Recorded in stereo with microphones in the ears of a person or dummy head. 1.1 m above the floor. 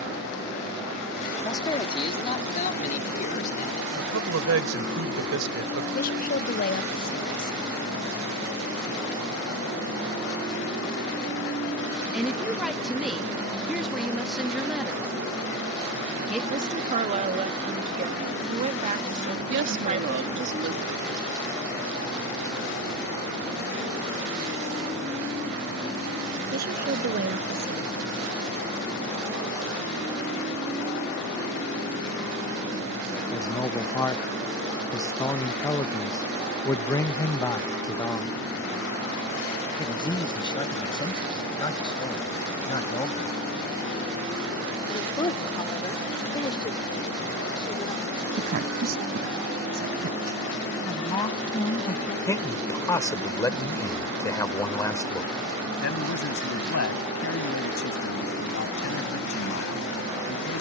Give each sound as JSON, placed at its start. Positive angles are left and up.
{"t": 1.4, "sound": "a man speaking", "side_deg": 15}
{"t": 4.0, "sound": "a man speaking", "side_deg": -80}
{"t": 6.0, "sound": "a woman speaking", "side_deg": 45}
{"t": 12.1, "sound": "a woman speaking", "side_deg": -5}
{"t": 16.5, "sound": "a woman speaking", "side_deg": -40}
{"t": 19.5, "sound": "a woman speaking", "side_deg": -65}
{"t": 26.5, "sound": "a woman speaking", "side_deg": -50}
{"t": 33.3, "sound": "a man speaking", "side_deg": 20}
{"t": 39.8, "sound": "a man speaking", "side_deg": 25}
{"t": 44.9, "sound": "a woman speaking", "side_deg": 25}
{"t": 48.4, "sound": "a woman speaking", "side_deg": -50}
{"t": 50.9, "sound": "a woman speaking", "side_deg": 25}
{"t": 52.3, "sound": "a man speaking", "side_deg": 15}
{"t": 55.8, "sound": "a man speaking", "side_deg": 75}